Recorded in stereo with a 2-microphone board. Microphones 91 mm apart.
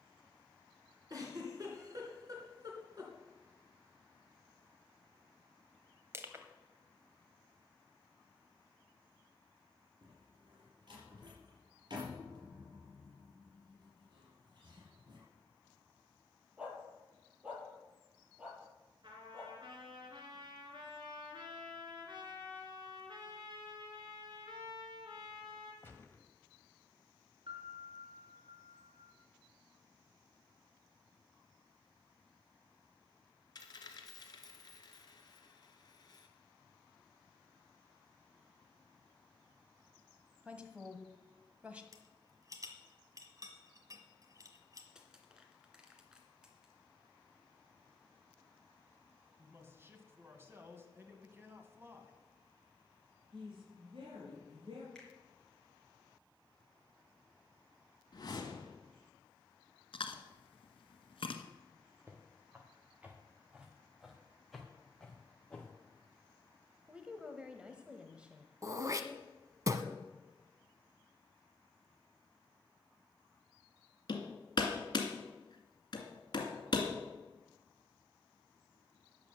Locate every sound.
1.1 s a giggle: 40° right (ahead or behind), 3 m
6.1 s crushing: 25° right (ahead or behind), 1.4 m
10.0 s a door slam: 55° right (ahead or behind), 5.5 m
16.6 s a dog barking: 15° right (ahead or behind), 3 m
19.0 s a trumpet: 55° right (ahead or behind), 3.5 m
25.8 s a gunshot: 25° left (ahead or behind), 1.5 m
27.5 s a piano: 75° right (ahead or behind), 2.5 m
33.5 s a dropped coin: 45° left (ahead or behind), 1.7 m
40.5 s a woman speaking: 15° right (ahead or behind), 1.3 m
41.9 s a rattle: 40° right (ahead or behind), 1.7 m
45.0 s crushing: 10° right (ahead or behind), 2 m
49.4 s a man speaking: 25° right (ahead or behind), 2 m
53.3 s a woman speaking: 70° right (ahead or behind), 4 m
55.0 s a finger snap: 5° left (ahead or behind), 4.5 m
58.1 s a whoosh: 45° left (ahead or behind), 2.0 m
59.9 s chewing: 70° left (ahead or behind), 1.3 m
62.1 s footsteps: 25° right (ahead or behind), 3 m; by 65.7 s 10° left (ahead or behind), 3.5 m
66.9 s a woman speaking: 10° right (ahead or behind), 1.1 m
68.6 s throat clearing: 35° right (ahead or behind), 0.9 m
74.1 s hammering: 50° left (ahead or behind), 2 m